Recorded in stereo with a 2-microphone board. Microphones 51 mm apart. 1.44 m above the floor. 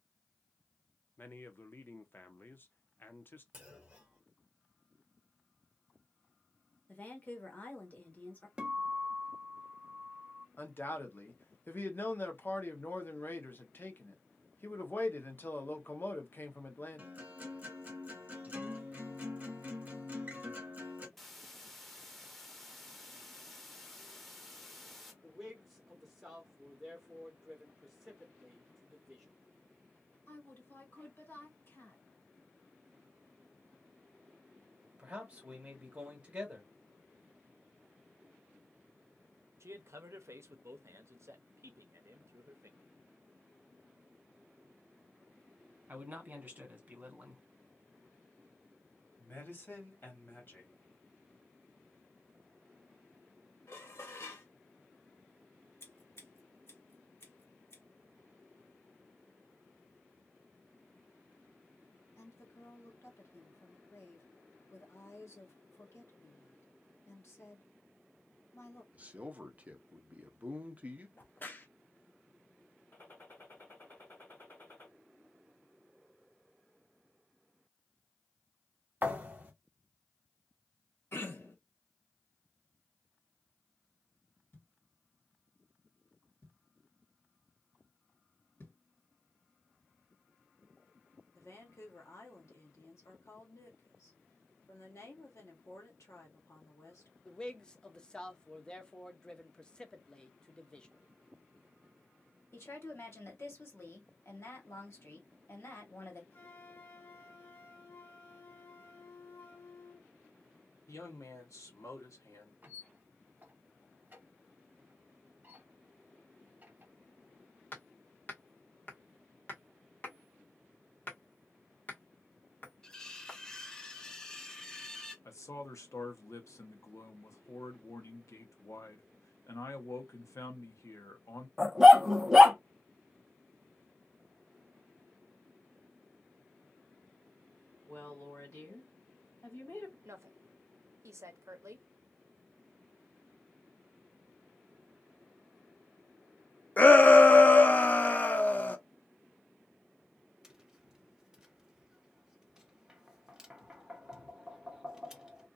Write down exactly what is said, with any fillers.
Many of the leading families anticipated. The Vancouver Island Indians are... Undoubtedly, if he had known that a party of northern raiders had taken it, he would have waited until a locomotive came from Atlanta. The Whigs of the South were therefore driven precipitately to division. I would if I could, but I can't. Perhaps we may be going together. She had covered her face with both hands and sat peeping at him through her fingers. I would not be understood as belittling. Medicine and magic. And the girl looked up at him from the grave with eyes of forget-me-not and said, "My look." Silvertip would be a boon to you. The Vancouver Island Indians are called Nootkas, from the name of an important tribe upon the west. The Whigs of the South were therefore driven precipitately to division. He tried to imagine that this was Lee, and that Longstreet, and that one of the... The young man smote his hand. I saw their starved lips in the gloam with horrid warning gaped wide, and I awoke and found me here on... Well, Laura dear, have you made a... Nothing, he said curtly.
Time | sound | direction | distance
1.2 | a man speaking | 40° left (ahead or behind) | 0.6 m
3.5 | a clunk | 25° right (ahead or behind) | 1.4 m
6.9 | a woman speaking | 30° left (ahead or behind) | 1.3 m
8.6 | a guitar | 15° right (ahead or behind) | 0.7 m
10.6 | a man speaking | 40° left (ahead or behind) | 0.9 m
17.0 | a guitar | 35° right (ahead or behind) | 1.5 m
21.2 | a hiss | 5° left (ahead or behind) | 0.8 m
25.2 | a man speaking | 5° right (ahead or behind) | 1.1 m
30.3 | a woman speaking | 50° left (ahead or behind) | 1.7 m
35.0 | a man speaking | 30° right (ahead or behind) | 1.2 m
39.6 | a man speaking | 65° right (ahead or behind) | 0.7 m
45.9 | a man speaking | 35° right (ahead or behind) | 1.4 m
49.2 | a man speaking | 50° left (ahead or behind) | 1.3 m
53.7 | dishes clattering | 60° left (ahead or behind) | 1.4 m
55.8 | scissors | 55° left (ahead or behind) | 1.5 m
62.1 | a woman speaking | 60° left (ahead or behind) | 1.0 m
68.9 | a man speaking | 30° right (ahead or behind) | 0.7 m
71.2 | a crack | 40° left (ahead or behind) | 0.6 m
72.9 | a gunshot | 45° left (ahead or behind) | 1.9 m
79.0 | a thud | 35° right (ahead or behind) | 1.1 m
81.1 | throat clearing | 55° left (ahead or behind) | 1.5 m
84.5 | a thud | 50° left (ahead or behind) | 1.5 m
91.3 | a woman speaking | 80° left | 1.2 m
97.2 | a man speaking | 20° left (ahead or behind) | 0.7 m
102.5 | a woman speaking | 60° left (ahead or behind) | 1.5 m
106.3 | a flute | 45° left (ahead or behind) | 1.4 m
110.9 | a man speaking | 85° left | 1.2 m
112.6 | a squeak | 35° right (ahead or behind) | 0.8 m
117.7 | hammering | 40° left (ahead or behind) | 1.2 m
122.8 | cutlery clinking | 15° left (ahead or behind) | 0.6 m
125.2 | a man speaking | 80° left | 0.9 m
131.6 | a dog barking | 5° right (ahead or behind) | 0.9 m
137.9 | a woman speaking | 65° left (ahead or behind) | 1.4 m
140.1 | a woman speaking | 65° right (ahead or behind) | 0.7 m
146.8 | a shout | 35° left (ahead or behind) | 0.6 m
150.4 | tapping | 15° right (ahead or behind) | 0.7 m